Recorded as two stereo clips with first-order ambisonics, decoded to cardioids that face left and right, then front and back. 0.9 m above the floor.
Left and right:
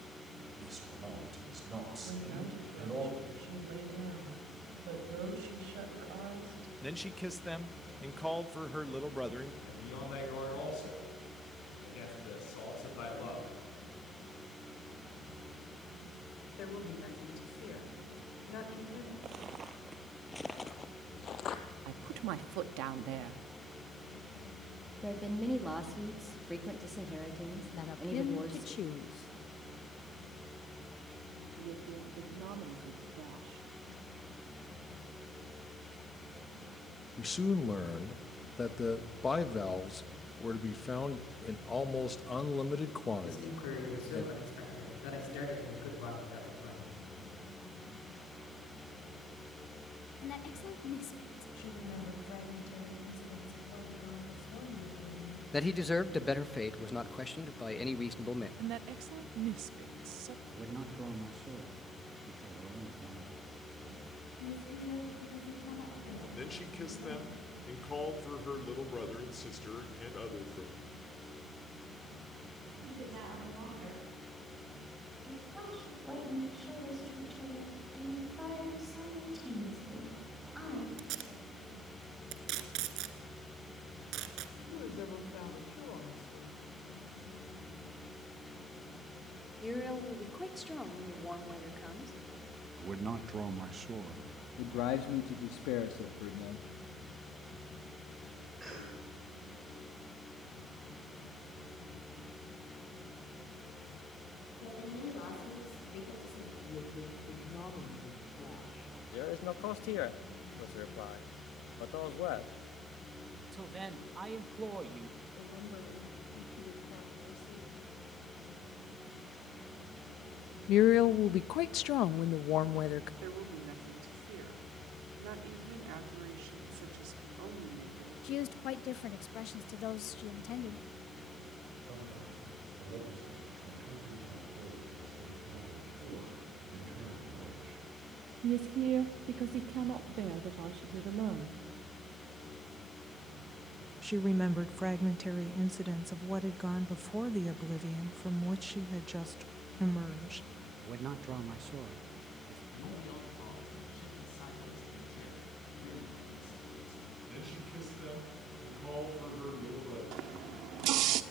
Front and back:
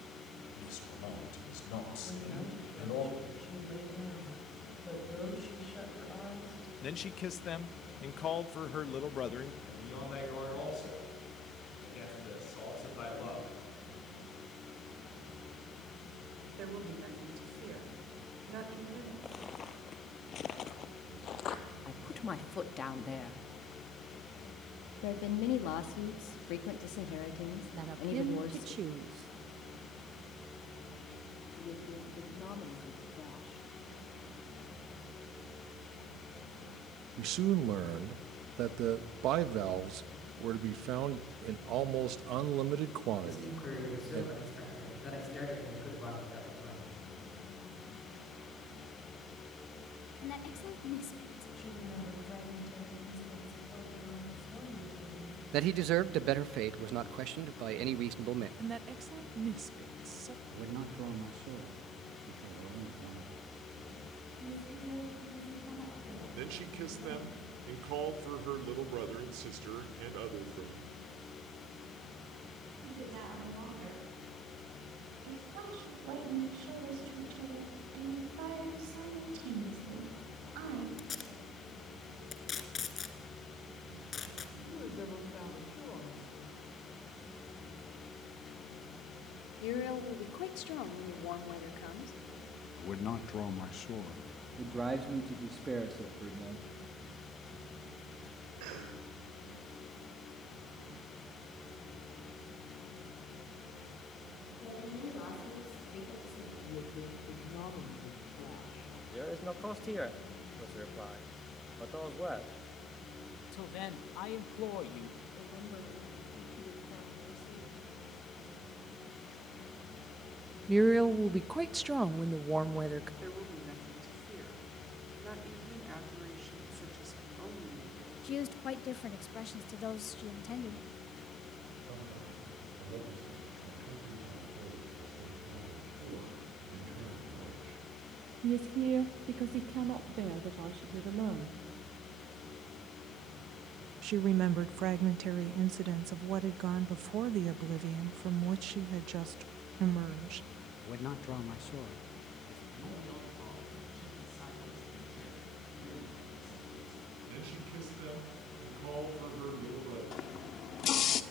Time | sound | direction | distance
0.6 | a man speaking | 15° right | 5.5 m
2.0 | a woman speaking | 80° right | 5.5 m
6.8 | a man speaking | straight ahead | 0.7 m
9.6 | a man speaking | 50° left | 8 m
16.6 | a woman speaking | 135° left | 4.5 m
19.2 | footsteps | 60° right | 1.1 m
21.9 | a woman speaking | 70° right | 1.3 m
25.0 | a woman speaking | straight ahead | 1.3 m
27.7 | a woman speaking | 140° left | 0.6 m
31.6 | a woman speaking | 60° right | 1.6 m
37.2 | a man speaking | 160° left | 0.8 m
43.2 | a man speaking | 75° left | 9 m
50.2 | a woman speaking | 40° left | 2 m
51.5 | a woman speaking | 70° left | 5 m
55.5 | a man speaking | 170° left | 0.7 m
58.6 | a woman speaking | 115° right | 0.8 m
60.5 | a man speaking | 160° right | 1.3 m
64.4 | a woman speaking | 90° left | 6 m
66.3 | a man speaking | 165° left | 1.9 m
72.8 | a woman speaking | 145° right | 6.5 m
75.2 | a woman speaking | 175° right | 4.5 m
81.0 | tape being pulled | 65° right | 2 m
84.5 | a woman speaking | 60° left | 4 m
89.6 | a woman speaking | 5° left | 2 m
92.8 | a man speaking | 35° right | 1.0 m
94.6 | a man speaking | 105° left | 1.3 m
98.6 | a cough | 170° right | 3.5 m
104.6 | a woman speaking | 55° left | 9 m
106.6 | a woman speaking | 25° left | 2.5 m
109.1 | a man speaking | 90° left | 0.9 m
113.5 | a man speaking | 15° right | 1.1 m
115.4 | a woman speaking | 50° left | 1.7 m
120.7 | a woman speaking | 100° left | 0.5 m
123.2 | a woman speaking | 95° right | 2.5 m
128.2 | a woman speaking | 55° left | 0.7 m
131.9 | a man speaking | 145° right | 4 m
138.4 | a woman speaking | 135° right | 1.0 m
144.0 | a woman speaking | 175° right | 0.6 m
150.8 | a man speaking | 40° right | 0.5 m
152.7 | a man speaking | 75° left | 7.5 m
157.3 | a man speaking | 175° right | 8 m
160.1 | a running tap | 55° right | 1.1 m